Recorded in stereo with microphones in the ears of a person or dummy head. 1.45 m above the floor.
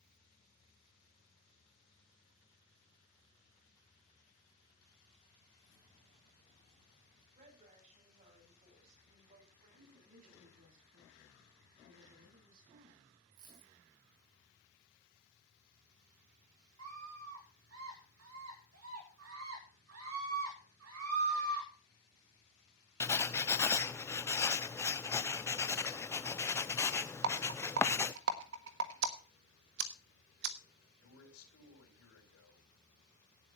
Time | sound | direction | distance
5.5 | keys jangling | 35° left (ahead or behind) | 6 m
7.3 | a woman speaking | 45° right (ahead or behind) | 10 m
9.7 | a woman speaking | 50° right (ahead or behind) | 9.5 m
13.3 | a dropped coin | 45° right (ahead or behind) | 2 m
16.8 | a scream | 80° right | 3.5 m
23.0 | writing | 15° left (ahead or behind) | 0.7 m
27.2 | a rattle | 75° right (ahead or behind) | 1.9 m
29.0 | ticking | 55° right (ahead or behind) | 1.1 m
30.9 | a man speaking | 85° left | 7 m